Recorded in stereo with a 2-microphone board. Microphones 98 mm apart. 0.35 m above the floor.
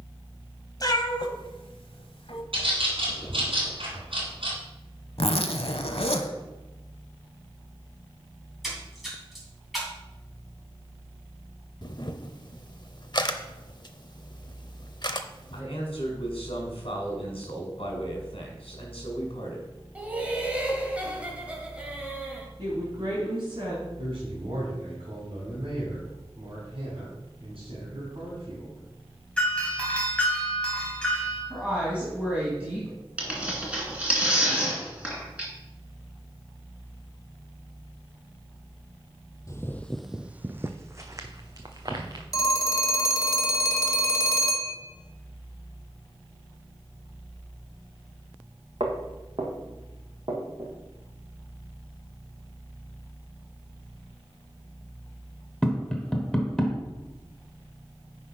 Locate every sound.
0.8 s a cat meowing: 40° left (ahead or behind), 1.0 m; by 2.4 s 65° left (ahead or behind), 1.1 m
2.5 s a bird: 65° right (ahead or behind), 3 m
5.2 s a zipper: 75° left (ahead or behind), 0.7 m
8.6 s a splash: centre (ahead or behind), 2.5 m
11.8 s a camera shutter: 50° left (ahead or behind), 0.6 m
15.5 s a man speaking: 65° left (ahead or behind), 2.0 m
19.9 s laughter: 10° right (ahead or behind), 1.4 m
22.6 s a woman speaking: 50° right (ahead or behind), 4.5 m
24.0 s a man speaking: 60° right (ahead or behind), 3 m
29.4 s a doorbell: 10° left (ahead or behind), 2.5 m
31.5 s a woman speaking: 15° right (ahead or behind), 2.5 m
33.2 s tearing paper: 10° right (ahead or behind), 2.5 m
39.5 s footsteps: 35° left (ahead or behind), 0.5 m; by 42.2 s 45° right (ahead or behind), 1.7 m
42.3 s a phone ringing: 35° left (ahead or behind), 1.2 m
48.8 s footsteps: 60° right (ahead or behind), 2.5 m; by 50.7 s 40° right (ahead or behind), 4 m
55.6 s tapping: 5° left (ahead or behind), 1.1 m